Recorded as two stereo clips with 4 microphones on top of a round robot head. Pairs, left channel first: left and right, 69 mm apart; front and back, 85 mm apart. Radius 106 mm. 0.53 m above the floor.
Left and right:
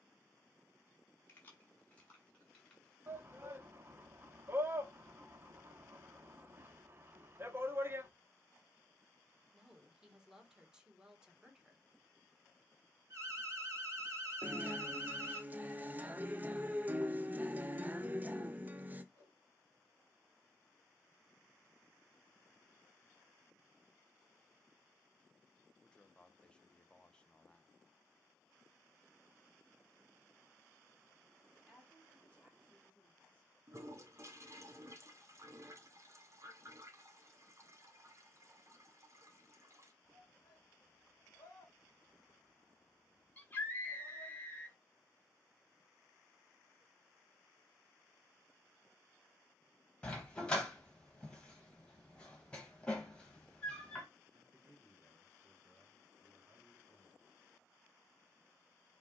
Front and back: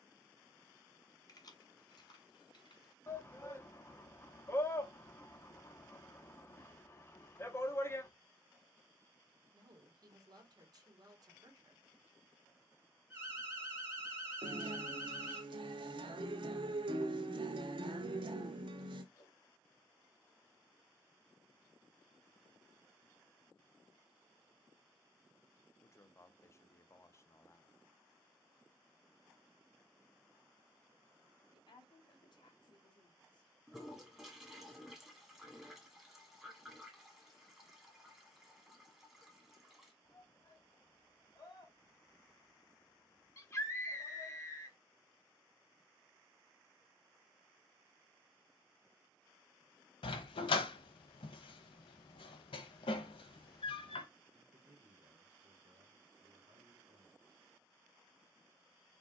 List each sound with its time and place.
1.3 s keys jangling: 35° left, 1.4 m; by 3.0 s 10° left, 2.0 m
3.1 s a shout: 50° right, 0.9 m
9.5 s a woman speaking: 165° right, 1.7 m
13.1 s an alarm: 120° right, 2.5 m
14.4 s a guitar: 155° right, 0.6 m
19.1 s a whoosh: 40° left, 2.0 m
25.8 s a man speaking: 25° left, 0.7 m
31.5 s a woman speaking: 25° left, 2.5 m
33.7 s a toilet flushing: 100° right, 1.8 m
40.0 s a shout: 40° left, 3 m
43.4 s a scream: 40° left, 1.7 m
50.0 s a dog barking: 10° left, 0.7 m
54.3 s a man speaking: 150° right, 2.0 m